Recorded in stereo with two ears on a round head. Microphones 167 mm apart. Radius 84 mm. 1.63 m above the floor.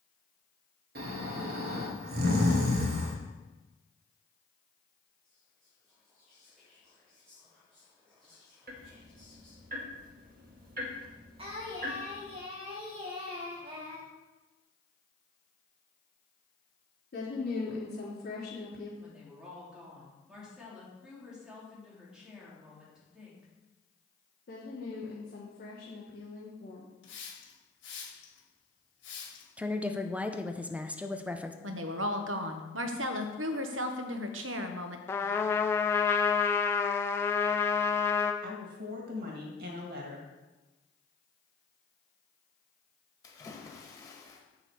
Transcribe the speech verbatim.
Then new and some fresh and appeal. When they were all gone, Marcella threw herself into her chair a moment to think. Then a new and some fresh and appealing form. Turner differed widely with his master with reference. When they were all gone, Marcella threw herself into her chair a moment. I will forward the money and a letter.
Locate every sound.
0.9 s snoring: 60° right (ahead or behind), 1.6 m
5.2 s whispering: centre (ahead or behind), 3 m
8.7 s ticking: 55° right (ahead or behind), 1.4 m
11.4 s singing: 30° right (ahead or behind), 1.9 m
17.1 s a woman speaking: 60° left (ahead or behind), 4 m
19.0 s a woman speaking: 5° right (ahead or behind), 3.5 m
24.5 s a woman speaking: 50° left (ahead or behind), 1.5 m
27.0 s a hiss: 75° left (ahead or behind), 3 m
29.6 s a woman speaking: 10° right (ahead or behind), 0.5 m
31.6 s a woman speaking: 80° right, 1.0 m
35.1 s a trumpet: 15° left (ahead or behind), 0.6 m
38.4 s a woman speaking: 65° right (ahead or behind), 2 m
43.2 s a splash: 20° left (ahead or behind), 1.5 m